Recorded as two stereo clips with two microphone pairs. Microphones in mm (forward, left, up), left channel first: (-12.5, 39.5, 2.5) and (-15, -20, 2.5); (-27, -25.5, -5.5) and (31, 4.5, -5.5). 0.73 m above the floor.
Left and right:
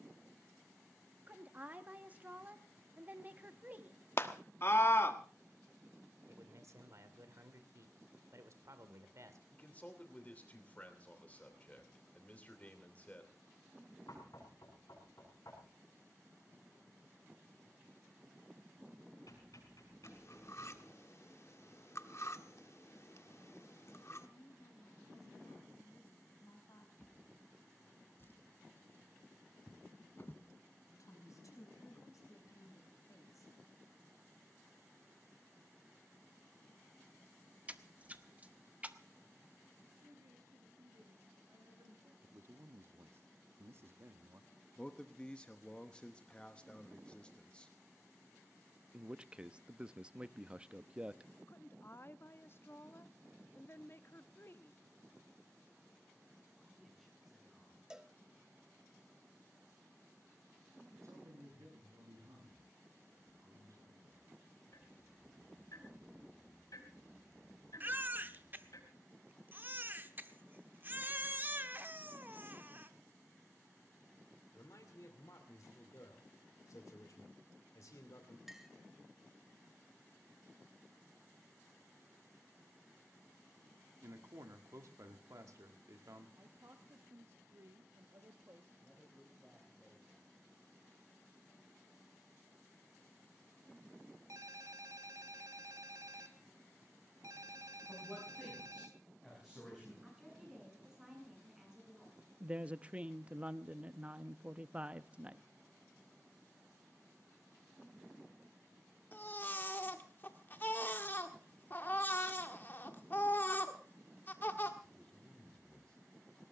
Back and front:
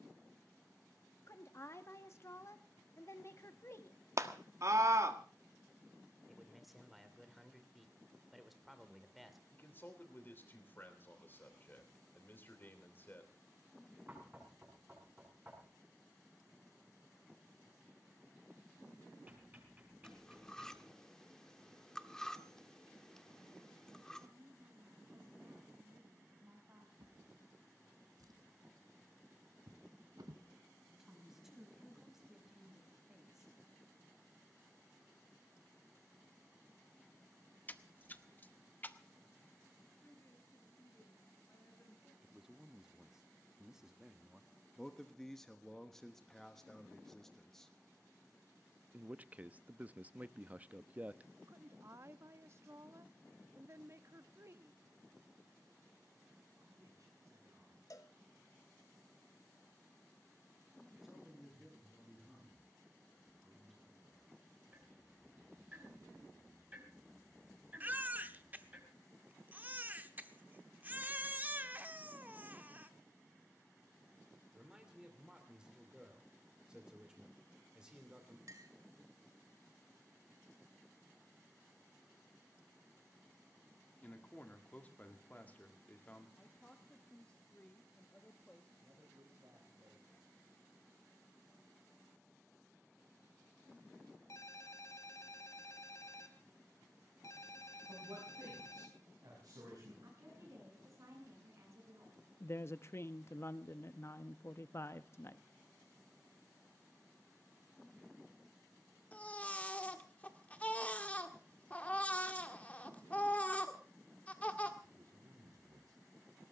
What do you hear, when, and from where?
1.3 s a woman speaking: 140° right, 1.3 m
4.2 s a scream: 50° left, 1.5 m
6.3 s a man speaking: 60° right, 1.9 m
9.5 s a man speaking: 150° left, 3 m
14.1 s knocking: 90° left, 6 m
20.0 s cutlery clinking: 125° left, 0.9 m
24.2 s a woman speaking: 80° left, 5.5 m
27.0 s a drawer: 40° left, 1.4 m
30.9 s a woman speaking: 110° left, 4.5 m
37.7 s a splash: 130° right, 0.8 m
40.0 s a woman speaking: 100° right, 9.5 m
42.2 s a man speaking: 55° right, 0.9 m
44.8 s a man speaking: 135° left, 1.0 m
48.9 s a man speaking: 30° right, 0.5 m
51.5 s a woman speaking: 60° left, 0.8 m
56.6 s a man speaking: 5° right, 9 m
57.9 s a cowbell: 170° right, 0.8 m
61.0 s a man speaking: 60° right, 9 m
64.7 s ticking: 90° left, 4.5 m
67.8 s a baby crying: 35° right, 0.9 m
74.5 s a man speaking: 105° left, 2.5 m
78.5 s a clink: 5° right, 1.6 m
84.0 s a man speaking: 90° right, 2.0 m
86.4 s a woman speaking: 90° right, 1.0 m
88.8 s a man speaking: 10° right, 3.5 m
94.3 s a ringtone: 120° right, 2.0 m
97.9 s a man speaking: 5° right, 6.5 m
100.0 s a woman speaking: 15° right, 8 m
102.4 s a woman speaking: 150° right, 0.5 m
109.1 s a baby crying: 140° left, 1.5 m
114.8 s a man speaking: 15° left, 3 m